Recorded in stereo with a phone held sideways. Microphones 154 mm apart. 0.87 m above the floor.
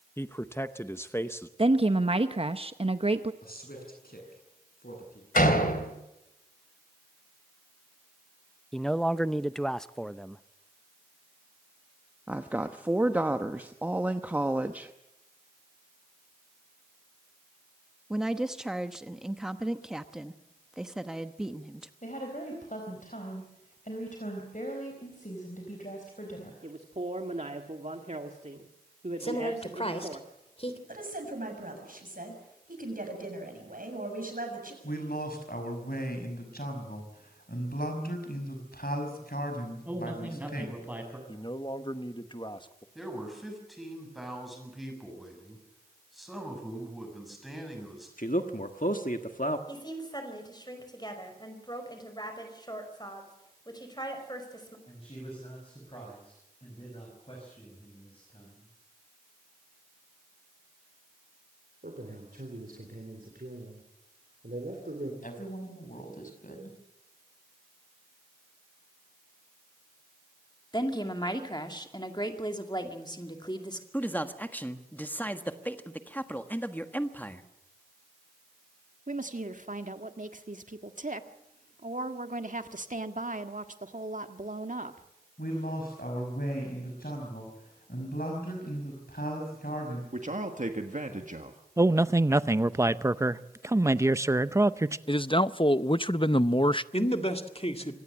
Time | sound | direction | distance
0.2 | a man speaking | 15° left (ahead or behind) | 0.7 m
1.6 | a woman speaking | 40° right (ahead or behind) | 0.9 m
3.4 | a man speaking | 80° left | 7.5 m
5.3 | a door slam | 70° left (ahead or behind) | 3 m
8.7 | a man speaking | 5° left (ahead or behind) | 0.5 m
12.3 | a woman speaking | 10° right (ahead or behind) | 0.9 m
18.1 | a woman speaking | 5° right (ahead or behind) | 1.0 m
22.0 | a woman speaking | 60° left (ahead or behind) | 4 m
26.6 | a man speaking | 50° right (ahead or behind) | 1.6 m
29.2 | a woman speaking | 40° left (ahead or behind) | 3 m
30.9 | a woman speaking | 65° right (ahead or behind) | 7 m
34.8 | a man speaking | 85° left | 5.5 m
39.9 | a man speaking | 10° right (ahead or behind) | 6.5 m
41.3 | a man speaking | 30° left (ahead or behind) | 1.3 m
43.0 | a man speaking | centre (ahead or behind) | 7.5 m
48.2 | a man speaking | 60° left (ahead or behind) | 1.4 m
49.7 | a woman speaking | 30° left (ahead or behind) | 5 m
54.9 | a man speaking | 40° left (ahead or behind) | 7 m
61.8 | a man speaking | 70° right (ahead or behind) | 3.5 m
65.2 | a woman speaking | 60° left (ahead or behind) | 5 m
70.7 | a woman speaking | 30° left (ahead or behind) | 2 m
73.9 | a man speaking | 10° left (ahead or behind) | 1.5 m
79.1 | a woman speaking | 60° right (ahead or behind) | 1.6 m
85.4 | a man speaking | 85° left | 6 m
90.1 | a man speaking | 55° right (ahead or behind) | 1.7 m
91.8 | a man speaking | 20° right (ahead or behind) | 0.7 m
95.1 | a man speaking | 35° left (ahead or behind) | 0.5 m
96.9 | a man speaking | 40° left (ahead or behind) | 1.8 m